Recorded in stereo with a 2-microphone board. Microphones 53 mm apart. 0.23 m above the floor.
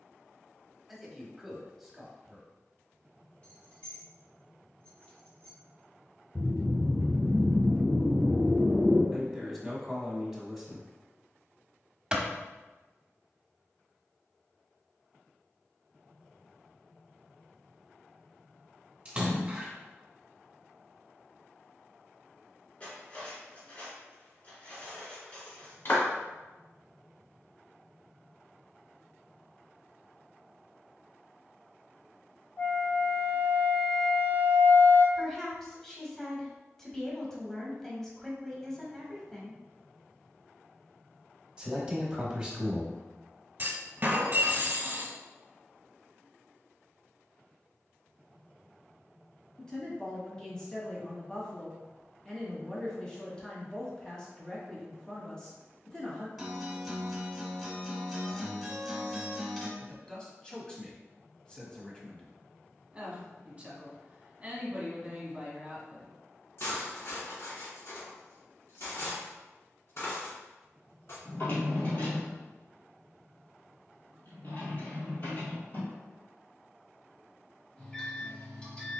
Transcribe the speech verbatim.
As if you could, Scott Pearl. There is no call on me to listen. Perhaps, she said, to be able to learn things quickly isn't everything. Selecting a proper school. Lieutenant Baldwin gained steadily on the Buffalo, and in a wonderfully short time both passed directly in front of us, within a hundred. The dust chokes me, said Sir Richmond. Oh, he chuckled. Anybody would know you by your outfit.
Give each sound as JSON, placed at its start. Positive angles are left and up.
{"t": 0.9, "sound": "a man speaking", "side_deg": -5, "distance_m": 1.0}
{"t": 3.4, "sound": "keys jangling", "side_deg": 30, "distance_m": 1.2}
{"t": 6.3, "sound": "a whoosh", "side_deg": -25, "distance_m": 1.3}
{"t": 9.1, "sound": "a man speaking", "side_deg": -5, "distance_m": 1.3}
{"t": 12.1, "sound": "a clap", "side_deg": -15, "distance_m": 0.8}
{"t": 19.1, "sound": "a splash", "side_deg": -20, "distance_m": 1.9}
{"t": 22.8, "sound": "cutlery clinking", "side_deg": 30, "distance_m": 1.8}
{"t": 25.9, "sound": "a clap", "side_deg": 50, "distance_m": 1.2}
{"t": 32.6, "sound": "a flute", "side_deg": 45, "distance_m": 0.6}
{"t": 35.1, "sound": "a woman speaking", "side_deg": 5, "distance_m": 0.9}
{"t": 41.6, "sound": "a man speaking", "side_deg": -20, "distance_m": 1.0}
{"t": 43.6, "sound": "a clunk", "side_deg": -45, "distance_m": 0.9}
{"t": 49.6, "sound": "a woman speaking", "side_deg": 15, "distance_m": 1.6}
{"t": 56.4, "sound": "a guitar", "side_deg": 0, "distance_m": 1.4}
{"t": 59.8, "sound": "a man speaking", "side_deg": 15, "distance_m": 1.1}
{"t": 62.9, "sound": "a woman speaking", "side_deg": -25, "distance_m": 1.7}
{"t": 66.6, "sound": "cutlery clinking", "side_deg": 60, "distance_m": 1.6}
{"t": 71.2, "sound": "a drawer", "side_deg": 45, "distance_m": 1.7}
{"t": 77.8, "sound": "a microwave", "side_deg": 20, "distance_m": 1.3}